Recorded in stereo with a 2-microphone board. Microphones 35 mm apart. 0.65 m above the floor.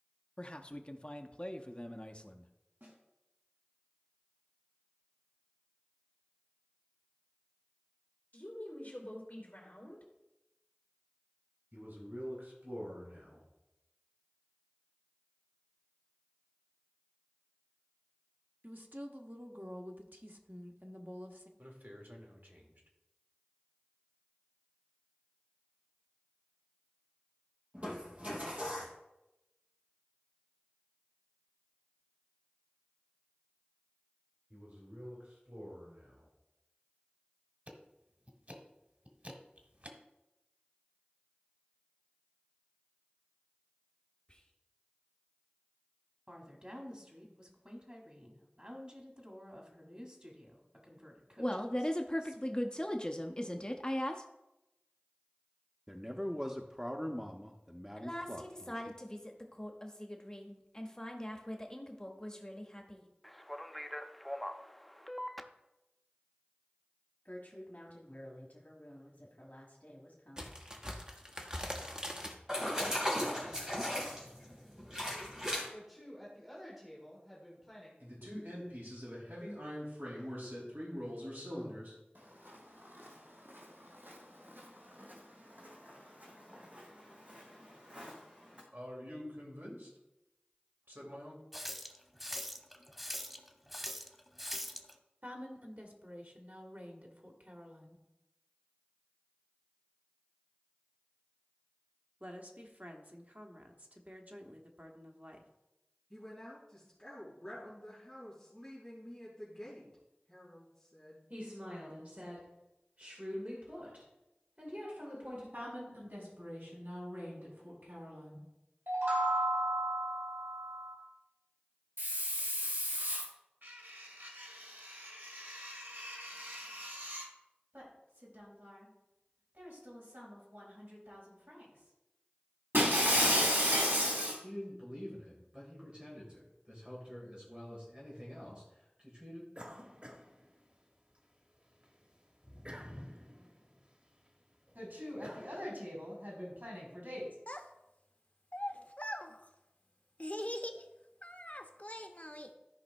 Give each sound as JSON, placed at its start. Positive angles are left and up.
{"t": 0.4, "sound": "a man speaking", "side_deg": 30, "distance_m": 0.6}
{"t": 2.8, "sound": "a snare drum", "side_deg": -85, "distance_m": 3.0}
{"t": 8.3, "sound": "a woman speaking", "side_deg": 45, "distance_m": 2.5}
{"t": 11.7, "sound": "a man speaking", "side_deg": -75, "distance_m": 5.0}
{"t": 18.6, "sound": "a woman speaking", "side_deg": -60, "distance_m": 1.1}
{"t": 21.6, "sound": "a man speaking", "side_deg": -65, "distance_m": 1.9}
{"t": 27.7, "sound": "crushing", "side_deg": -40, "distance_m": 3.5}
{"t": 34.5, "sound": "a man speaking", "side_deg": -75, "distance_m": 2.5}
{"t": 37.7, "sound": "ticking", "side_deg": -45, "distance_m": 1.1}
{"t": 44.3, "sound": "whispering", "side_deg": 25, "distance_m": 1.3}
{"t": 46.3, "sound": "a woman speaking", "side_deg": -35, "distance_m": 1.5}
{"t": 51.4, "sound": "a woman speaking", "side_deg": 25, "distance_m": 0.6}
{"t": 55.9, "sound": "a man speaking", "side_deg": -20, "distance_m": 0.6}
{"t": 58.0, "sound": "a woman speaking", "side_deg": 15, "distance_m": 1.1}
{"t": 63.2, "sound": "a man speaking", "side_deg": 0, "distance_m": 0.6}
{"t": 67.2, "sound": "a woman speaking", "side_deg": 45, "distance_m": 1.5}
{"t": 70.4, "sound": "a crack", "side_deg": -25, "distance_m": 1.1}
{"t": 72.5, "sound": "a splash", "side_deg": -20, "distance_m": 3.0}
{"t": 75.7, "sound": "a woman speaking", "side_deg": -5, "distance_m": 1.8}
{"t": 78.0, "sound": "a man speaking", "side_deg": -75, "distance_m": 5.0}
{"t": 82.2, "sound": "footsteps", "side_deg": -65, "distance_m": 2.0}
{"t": 88.7, "sound": "a man speaking", "side_deg": -70, "distance_m": 2.5}
{"t": 91.5, "sound": "a running tap", "side_deg": -5, "distance_m": 0.7}
{"t": 95.2, "sound": "a woman speaking", "side_deg": -50, "distance_m": 1.4}
{"t": 102.2, "sound": "a woman speaking", "side_deg": -50, "distance_m": 1.2}
{"t": 106.1, "sound": "a woman speaking", "side_deg": 15, "distance_m": 3.5}
{"t": 111.3, "sound": "a woman speaking", "side_deg": -45, "distance_m": 2.5}
{"t": 115.5, "sound": "a woman speaking", "side_deg": -75, "distance_m": 5.0}
{"t": 118.9, "sound": "a chime", "side_deg": -75, "distance_m": 2.5}
{"t": 122.0, "sound": "a hiss", "side_deg": -70, "distance_m": 3.5}
{"t": 123.6, "sound": "cutlery clinking", "side_deg": -70, "distance_m": 1.4}
{"t": 127.7, "sound": "a woman speaking", "side_deg": -70, "distance_m": 4.0}
{"t": 132.7, "sound": "breaking glass", "side_deg": -85, "distance_m": 3.0}
{"t": 134.4, "sound": "a man speaking", "side_deg": -30, "distance_m": 3.0}
{"t": 139.6, "sound": "a cough", "side_deg": -30, "distance_m": 1.1}
{"t": 144.8, "sound": "a woman speaking", "side_deg": -70, "distance_m": 4.0}
{"t": 147.5, "sound": "a child speaking", "side_deg": 45, "distance_m": 0.9}